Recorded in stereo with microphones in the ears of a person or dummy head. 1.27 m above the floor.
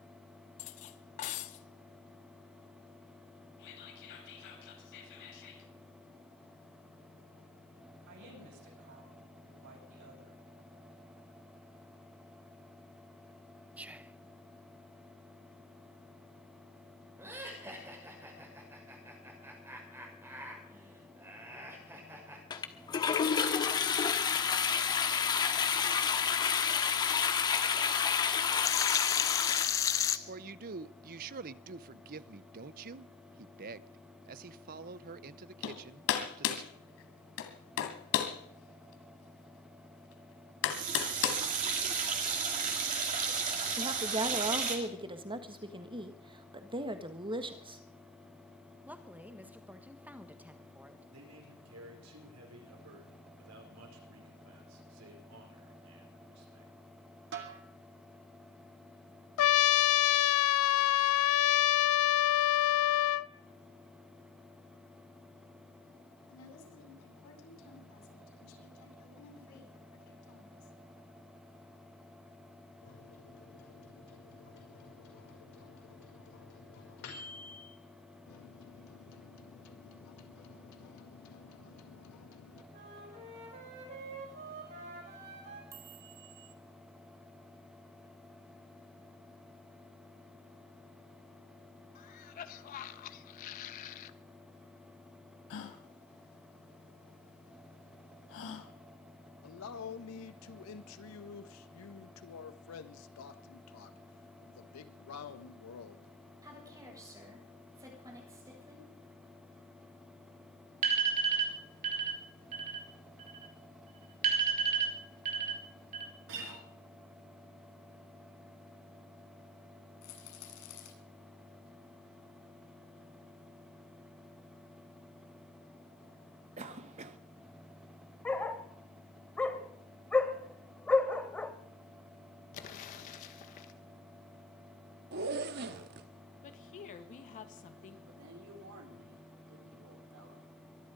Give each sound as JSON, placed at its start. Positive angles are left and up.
{"t": 0.6, "sound": "cutlery clinking", "side_deg": 40, "distance_m": 1.0}
{"t": 3.6, "sound": "whispering", "side_deg": 65, "distance_m": 7.5}
{"t": 8.1, "sound": "a woman speaking", "side_deg": -65, "distance_m": 7.0}
{"t": 13.8, "sound": "whispering", "side_deg": -10, "distance_m": 0.7}
{"t": 17.2, "sound": "laughter", "side_deg": -15, "distance_m": 6.5}
{"t": 22.5, "sound": "a toilet flushing", "side_deg": 20, "distance_m": 1.3}
{"t": 28.6, "sound": "frying", "side_deg": 15, "distance_m": 0.7}
{"t": 30.3, "sound": "a man speaking", "side_deg": -50, "distance_m": 0.7}
{"t": 35.6, "sound": "hammering", "side_deg": 65, "distance_m": 2.5}
{"t": 40.7, "sound": "a running tap", "side_deg": -40, "distance_m": 2.0}
{"t": 43.8, "sound": "a woman speaking", "side_deg": -25, "distance_m": 1.5}
{"t": 48.9, "sound": "a woman speaking", "side_deg": -5, "distance_m": 1.6}
{"t": 51.1, "sound": "a man speaking", "side_deg": -75, "distance_m": 5.0}
{"t": 57.3, "sound": "a snare drum", "side_deg": -60, "distance_m": 2.5}
{"t": 59.4, "sound": "a trumpet", "side_deg": 80, "distance_m": 0.5}
{"t": 66.3, "sound": "a woman speaking", "side_deg": 80, "distance_m": 9.0}
{"t": 72.8, "sound": "a microwave", "side_deg": 65, "distance_m": 5.0}
{"t": 78.3, "sound": "a microwave", "side_deg": 85, "distance_m": 1.9}
{"t": 82.7, "sound": "a flute", "side_deg": -55, "distance_m": 5.5}
{"t": 85.7, "sound": "a chime", "side_deg": -20, "distance_m": 0.9}
{"t": 92.0, "sound": "a cough", "side_deg": 40, "distance_m": 1.5}
{"t": 95.5, "sound": "a gasp", "side_deg": 70, "distance_m": 3.5}
{"t": 99.4, "sound": "a man speaking", "side_deg": 70, "distance_m": 1.8}
{"t": 106.4, "sound": "a woman speaking", "side_deg": -20, "distance_m": 7.5}
{"t": 110.8, "sound": "an alarm", "side_deg": -45, "distance_m": 3.5}
{"t": 116.3, "sound": "a guitar", "side_deg": -65, "distance_m": 3.0}
{"t": 120.0, "sound": "a rattle", "side_deg": 80, "distance_m": 8.5}
{"t": 126.6, "sound": "a cough", "side_deg": -40, "distance_m": 1.1}
{"t": 128.2, "sound": "a dog barking", "side_deg": 5, "distance_m": 1.5}
{"t": 132.5, "sound": "an explosion", "side_deg": 40, "distance_m": 1.6}
{"t": 135.1, "sound": "a zipper", "side_deg": -50, "distance_m": 1.1}
{"t": 136.4, "sound": "a woman speaking", "side_deg": 40, "distance_m": 1.6}
{"t": 138.1, "sound": "a man speaking", "side_deg": -75, "distance_m": 4.0}